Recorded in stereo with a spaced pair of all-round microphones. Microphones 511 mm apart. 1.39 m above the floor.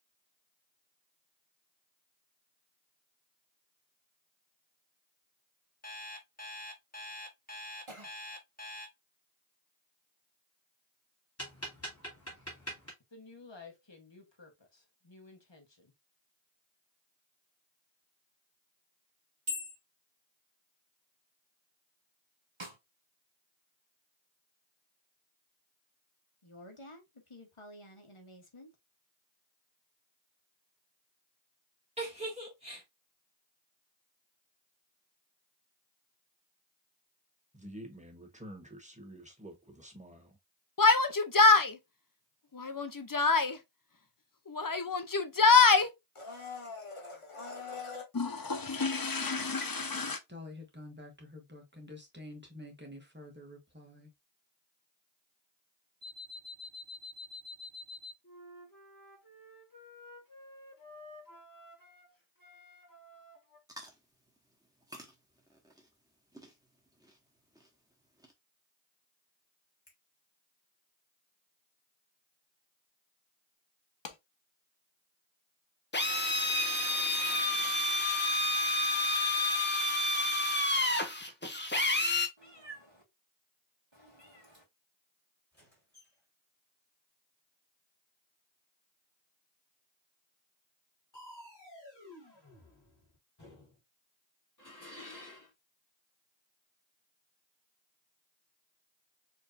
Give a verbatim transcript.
The new life came new purpose, new intention. Your dad? Repeated Pollyanna in amazement. The ape-man returned her serious look with a smile. Why won't you die? Why won't you die? Why won't you die? Dolly had gone back to her book and disdained to make any further reply.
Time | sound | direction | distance
5.8 | an alarm clock | 15° left (ahead or behind) | 0.9 m
7.9 | a cough | 65° right (ahead or behind) | 1.8 m
11.4 | ticking | 30° left (ahead or behind) | 2.5 m
13.0 | a woman speaking | 55° left (ahead or behind) | 1.2 m
19.5 | a bell | 65° right (ahead or behind) | 1.4 m
22.6 | a snare drum | 60° right (ahead or behind) | 1.0 m
26.4 | a woman speaking | 70° left (ahead or behind) | 1.2 m
32.0 | a giggle | 10° right (ahead or behind) | 2.0 m
37.5 | a man speaking | 15° right (ahead or behind) | 1.1 m
40.8 | a shout | 40° left (ahead or behind) | 0.6 m
46.1 | a blender | 75° left (ahead or behind) | 1.3 m
48.1 | a toilet flushing | 45° left (ahead or behind) | 0.6 m
50.3 | a woman speaking | 20° right (ahead or behind) | 1.3 m
56.0 | an alarm clock | 55° right (ahead or behind) | 1.2 m
58.2 | a flute | 40° left (ahead or behind) | 1.1 m
63.7 | chewing | 5° right (ahead or behind) | 1.0 m
69.9 | a finger snap | 50° left (ahead or behind) | 2 m
74.0 | a clap | 60° left (ahead or behind) | 0.7 m
75.9 | a drill | 20° left (ahead or behind) | 0.6 m
82.4 | a cat meowing | 55° right (ahead or behind) | 2 m
85.5 | a squeak | 20° left (ahead or behind) | 2.5 m
91.1 | crushing | 50° left (ahead or behind) | 2.5 m
94.6 | dishes clattering | 35° left (ahead or behind) | 2 m